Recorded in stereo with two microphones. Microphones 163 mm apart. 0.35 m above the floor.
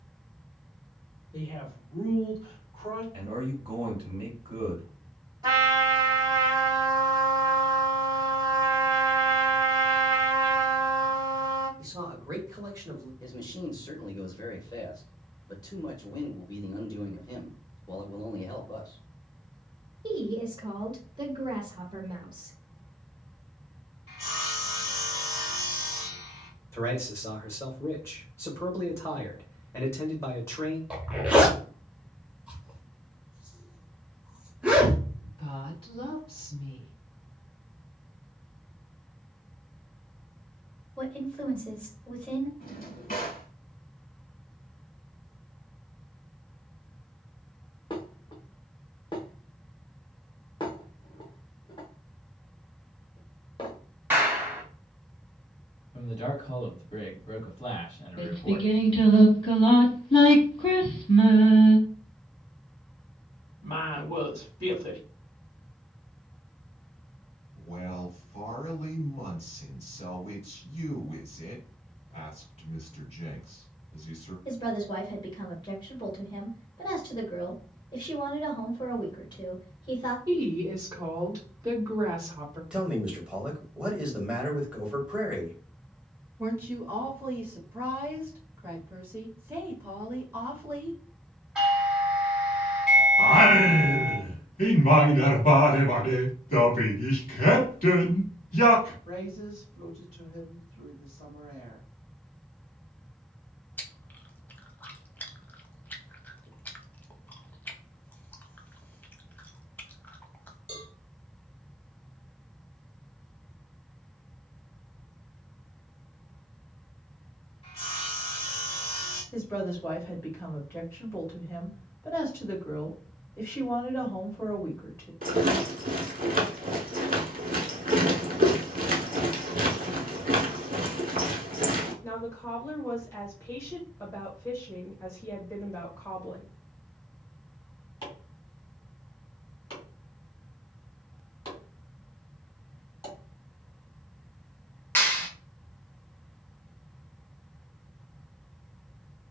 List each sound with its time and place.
1.3 s a man speaking: 30° left (ahead or behind), 1.3 m; by 3.0 s 35° left (ahead or behind), 1.8 m
3.1 s a man speaking: 30° right (ahead or behind), 1.8 m
5.4 s a trumpet: 25° right (ahead or behind), 1.4 m
11.8 s a man speaking: 25° right (ahead or behind), 1.0 m
13.2 s a man speaking: 25° left (ahead or behind), 0.8 m
20.0 s a woman speaking: 30° right (ahead or behind), 1.0 m
24.1 s sawing: 40° right (ahead or behind), 1.2 m
26.7 s a man speaking: 15° left (ahead or behind), 1.0 m
30.9 s a zipper: 10° right (ahead or behind), 0.7 m
35.4 s a woman speaking: 35° left (ahead or behind), 1.9 m
41.0 s a woman speaking: 10° left (ahead or behind), 1.4 m
42.6 s a drawer: 60° left (ahead or behind), 1.0 m
47.9 s dishes clattering: 30° left (ahead or behind), 0.8 m
54.1 s a clap: 15° right (ahead or behind), 1.0 m
55.9 s a man speaking: 40° left (ahead or behind), 1.7 m
58.2 s singing: 35° left (ahead or behind), 1.1 m
63.6 s a woman speaking: 20° left (ahead or behind), 1.7 m
67.5 s a man speaking: 40° left (ahead or behind), 1.9 m
74.5 s a woman speaking: 30° left (ahead or behind), 1.2 m
80.3 s a woman speaking: 25° right (ahead or behind), 1.5 m
82.7 s a man speaking: 5° right (ahead or behind), 1.2 m
86.4 s a woman speaking: 15° right (ahead or behind), 1.0 m
91.5 s a doorbell: 5° right (ahead or behind), 1.4 m
93.2 s singing: 60° left (ahead or behind), 1.1 m
99.0 s a woman speaking: 40° left (ahead or behind), 1.3 m
103.8 s chewing: 10° left (ahead or behind), 0.5 m
110.7 s a cowbell: 45° right (ahead or behind), 0.9 m
117.6 s sawing: 35° left (ahead or behind), 1.4 m
119.3 s a woman speaking: 15° left (ahead or behind), 1.3 m
125.2 s a rattle: 60° right (ahead or behind), 0.6 m
132.0 s a woman speaking: 15° left (ahead or behind), 1.2 m
138.0 s chopping: 30° left (ahead or behind), 1.7 m
144.9 s a clap: 10° left (ahead or behind), 0.7 m